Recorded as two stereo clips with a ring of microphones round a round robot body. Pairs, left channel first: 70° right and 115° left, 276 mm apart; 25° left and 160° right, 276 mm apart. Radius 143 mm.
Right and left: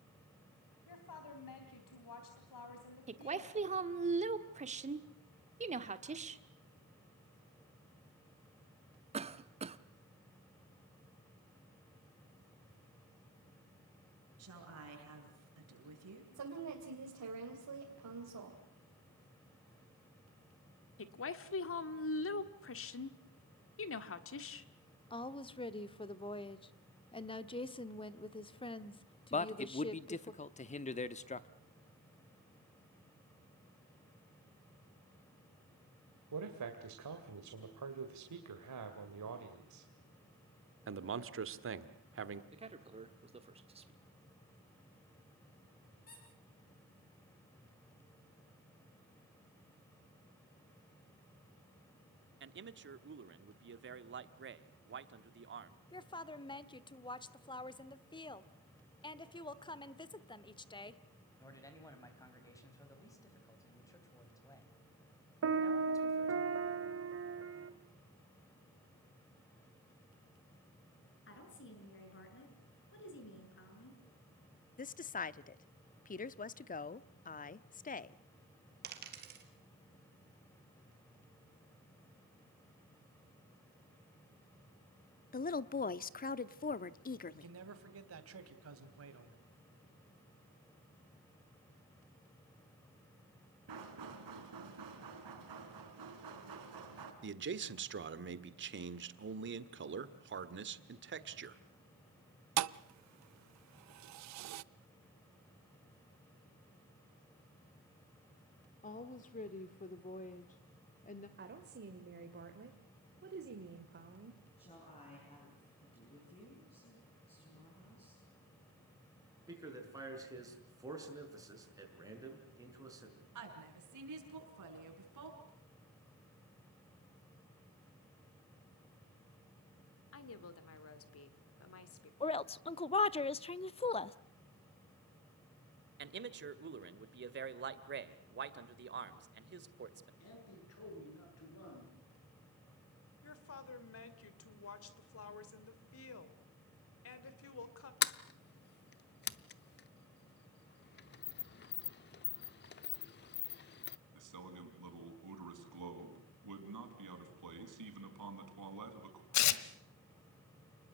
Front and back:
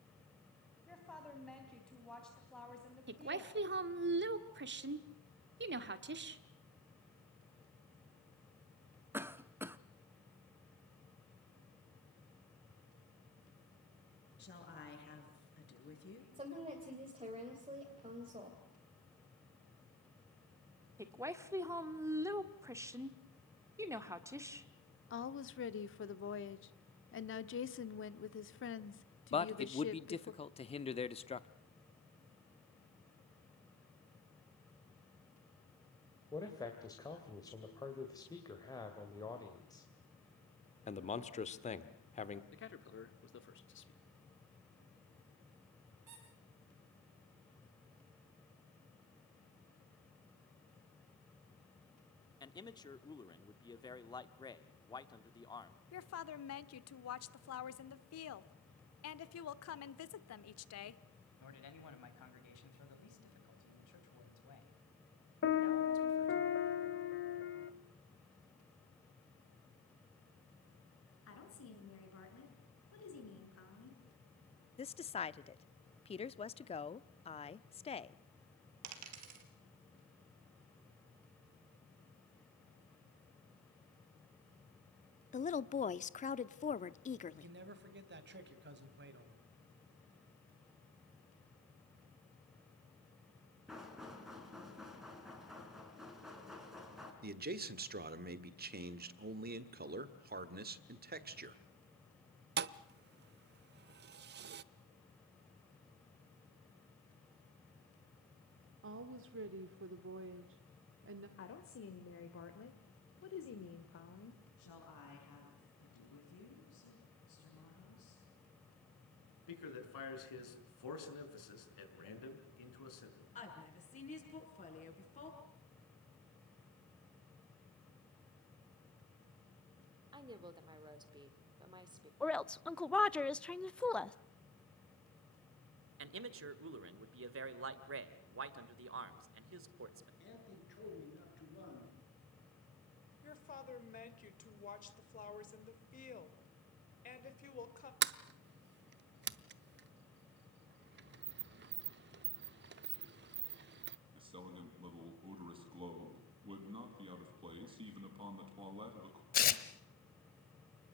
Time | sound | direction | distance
0.9 | a woman speaking | 65° right | 3 m
3.1 | a woman speaking | 170° left | 1.6 m
9.1 | a cough | 135° left | 0.7 m
14.4 | a woman speaking | 75° left | 8.5 m
16.3 | a woman speaking | 130° left | 3.5 m
21.0 | a woman speaking | 80° right | 1.6 m
25.1 | a woman speaking | straight ahead | 1.3 m
29.3 | a man speaking | 25° right | 0.8 m
36.3 | a man speaking | 100° left | 2.5 m
40.9 | a man speaking | 85° left | 1.7 m
42.5 | a man speaking | 50° left | 1.7 m
46.1 | a squeak | 125° right | 9.5 m
52.4 | a man speaking | 90° left | 1.3 m
55.9 | a woman speaking | 5° left | 1.3 m
61.4 | a man speaking | 10° left | 4 m
65.4 | a piano | 70° left | 1.9 m
71.3 | a woman speaking | 20° right | 6.5 m
74.8 | a woman speaking | 30° right | 0.7 m
78.8 | a dropped coin | 170° left | 3 m
85.3 | a woman speaking | 25° right | 0.8 m
87.3 | a man speaking | 150° left | 3 m
93.7 | knocking | 115° left | 4 m
97.2 | a man speaking | 150° left | 1.6 m
102.6 | a thud | 145° left | 0.6 m
108.8 | a woman speaking | 125° right | 1.4 m
111.4 | a woman speaking | 60° left | 1.9 m
114.6 | a woman speaking | straight ahead | 7 m
119.5 | a man speaking | 35° left | 5.5 m
123.3 | a woman speaking | 90° left | 6.5 m
130.1 | a woman speaking | 85° right | 2 m
132.2 | a woman speaking | 55° right | 0.6 m
136.0 | a man speaking | 160° left | 1.8 m
140.2 | a man speaking | 30° right | 9.5 m
143.2 | a woman speaking | 35° right | 2.5 m
148.0 | a sliding door | 115° right | 0.7 m
154.2 | a man speaking | 130° left | 5 m
159.3 | tearing paper | 35° right | 1.3 m